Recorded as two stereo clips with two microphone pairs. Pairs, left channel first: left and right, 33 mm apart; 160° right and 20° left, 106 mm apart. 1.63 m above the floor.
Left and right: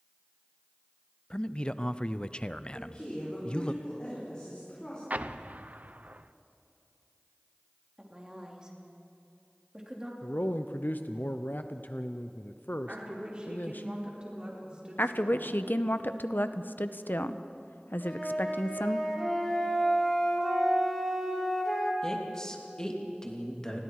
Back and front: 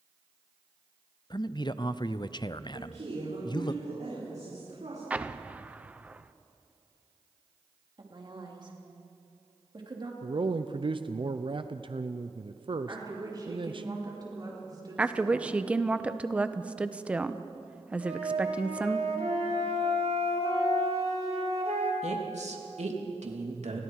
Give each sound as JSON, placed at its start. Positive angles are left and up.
{"t": 1.3, "sound": "a man speaking", "azimuth_deg": 150, "distance_m": 0.6}
{"t": 2.7, "sound": "a woman speaking", "azimuth_deg": 25, "distance_m": 5.0}
{"t": 5.1, "sound": "an explosion", "azimuth_deg": -55, "distance_m": 0.6}
{"t": 8.0, "sound": "a woman speaking", "azimuth_deg": -25, "distance_m": 3.5}
{"t": 10.2, "sound": "a man speaking", "azimuth_deg": 60, "distance_m": 0.7}
{"t": 12.9, "sound": "a woman speaking", "azimuth_deg": -30, "distance_m": 4.5}
{"t": 15.0, "sound": "a woman speaking", "azimuth_deg": 100, "distance_m": 0.9}
{"t": 18.0, "sound": "a flute", "azimuth_deg": 5, "distance_m": 4.0}
{"t": 22.0, "sound": "a woman speaking", "azimuth_deg": 15, "distance_m": 3.0}